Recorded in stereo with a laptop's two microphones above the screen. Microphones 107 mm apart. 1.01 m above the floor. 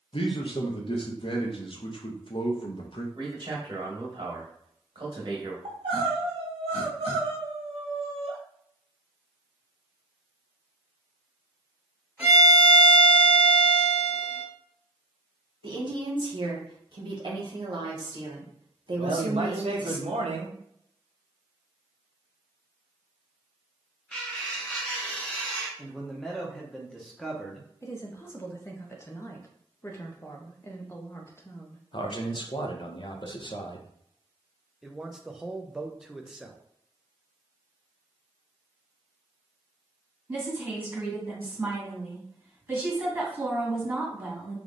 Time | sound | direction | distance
0.1 | a man speaking | 55° left (ahead or behind) | 0.6 m
3.1 | a man speaking | 50° right (ahead or behind) | 1.7 m
5.7 | crying | 65° right (ahead or behind) | 1.8 m
12.2 | a violin | 15° right (ahead or behind) | 2 m
15.6 | a woman speaking | 50° right (ahead or behind) | 1.0 m
19.0 | a man speaking | 70° right (ahead or behind) | 0.9 m
24.1 | cutlery clinking | 10° left (ahead or behind) | 0.5 m
25.8 | a man speaking | 5° left (ahead or behind) | 0.7 m
27.8 | a woman speaking | 25° left (ahead or behind) | 0.6 m
31.9 | a man speaking | 50° left (ahead or behind) | 0.6 m
34.8 | a man speaking | 5° right (ahead or behind) | 0.5 m
40.3 | a woman speaking | 20° right (ahead or behind) | 2.0 m